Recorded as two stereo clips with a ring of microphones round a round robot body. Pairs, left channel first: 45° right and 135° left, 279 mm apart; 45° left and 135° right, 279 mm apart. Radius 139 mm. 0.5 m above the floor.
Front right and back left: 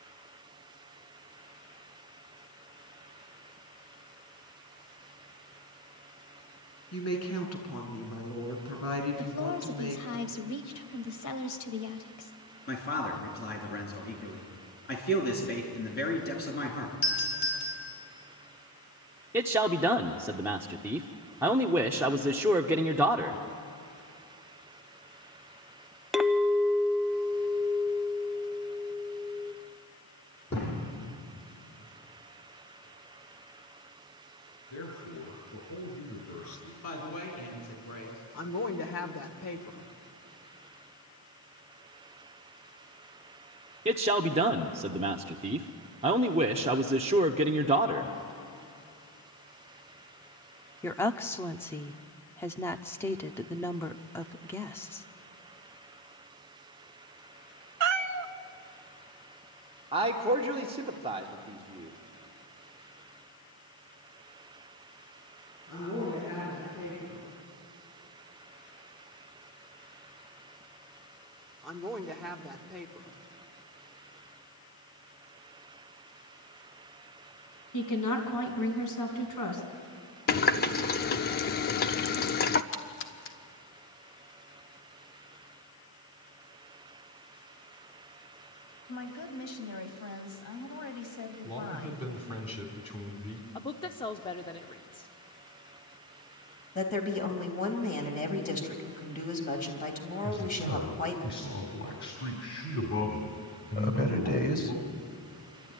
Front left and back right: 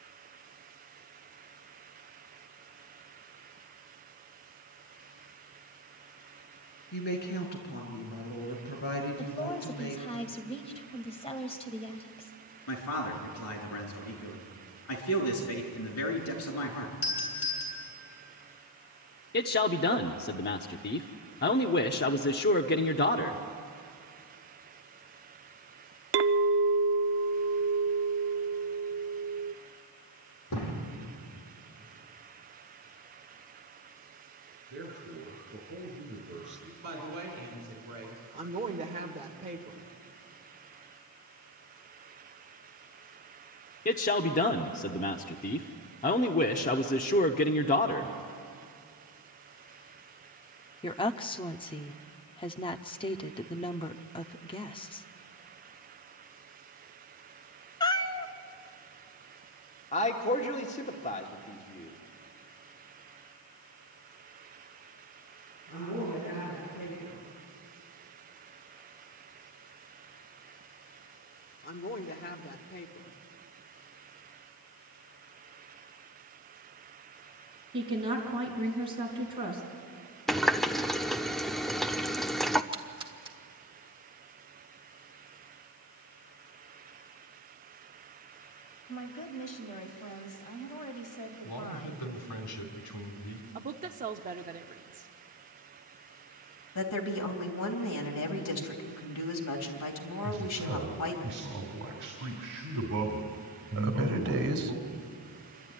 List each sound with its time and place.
6.9 s a woman speaking: 10° right, 5 m
9.2 s a woman speaking: 25° right, 2.0 m
12.7 s a man speaking: 10° left, 5 m
17.0 s a doorbell: 5° left, 6.5 m
19.3 s a man speaking: 60° left, 0.8 m
26.1 s a clink: 135° right, 0.5 m
30.5 s a thud: 10° left, 9 m
34.7 s a man speaking: 85° right, 8 m
36.8 s a woman speaking: 80° right, 4.5 m
38.3 s a woman speaking: 75° right, 1.7 m
43.9 s a man speaking: 85° left, 0.8 m
50.8 s a woman speaking: 20° left, 0.7 m
57.8 s a cat meowing: 120° left, 0.7 m
59.9 s a man speaking: 85° left, 1.4 m
65.7 s a woman speaking: 10° right, 9 m
71.6 s a woman speaking: 45° left, 1.4 m
77.7 s a woman speaking: 65° right, 4 m
80.3 s a running tap: 45° right, 0.6 m
82.7 s a splash: 65° right, 1.3 m
88.9 s a woman speaking: 15° right, 2.5 m
91.4 s a man speaking: 25° left, 3.5 m
93.5 s a woman speaking: 100° right, 0.7 m
96.8 s a woman speaking: 15° left, 3.5 m
100.2 s a man speaking: 90° right, 2.5 m
103.8 s a man speaking: 100° right, 2.5 m